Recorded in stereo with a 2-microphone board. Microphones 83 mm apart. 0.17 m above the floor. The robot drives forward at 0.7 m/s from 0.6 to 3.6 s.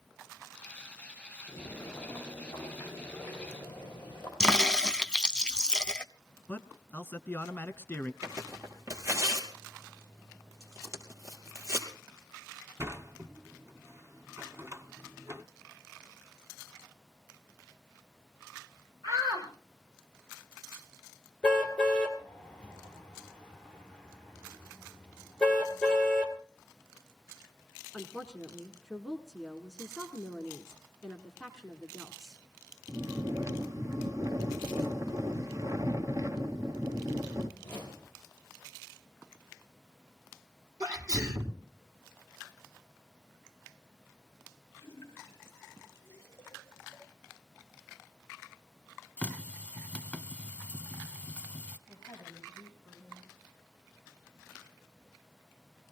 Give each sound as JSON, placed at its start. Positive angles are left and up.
{"t": 1.5, "sound": "boiling", "side_deg": 20, "distance_m": 9.5}
{"t": 4.4, "sound": "a crack", "side_deg": 10, "distance_m": 0.6}
{"t": 6.5, "sound": "a man speaking", "side_deg": 20, "distance_m": 1.0}
{"t": 8.2, "sound": "tearing paper", "side_deg": -35, "distance_m": 4.5}
{"t": 12.8, "sound": "a sliding door", "side_deg": -35, "distance_m": 1.1}
{"t": 19.0, "sound": "a shout", "side_deg": -45, "distance_m": 6.5}
{"t": 21.4, "sound": "a car horn", "side_deg": 10, "distance_m": 2.5}
{"t": 27.9, "sound": "a woman speaking", "side_deg": 0, "distance_m": 1.9}
{"t": 32.9, "sound": "snoring", "side_deg": -45, "distance_m": 1.4}
{"t": 37.6, "sound": "a whoosh", "side_deg": 25, "distance_m": 4.0}
{"t": 40.8, "sound": "a sneeze", "side_deg": -45, "distance_m": 2.0}
{"t": 44.8, "sound": "a splash", "side_deg": 30, "distance_m": 8.5}
{"t": 49.2, "sound": "a running tap", "side_deg": 15, "distance_m": 0.7}
{"t": 51.9, "sound": "a woman speaking", "side_deg": 30, "distance_m": 9.0}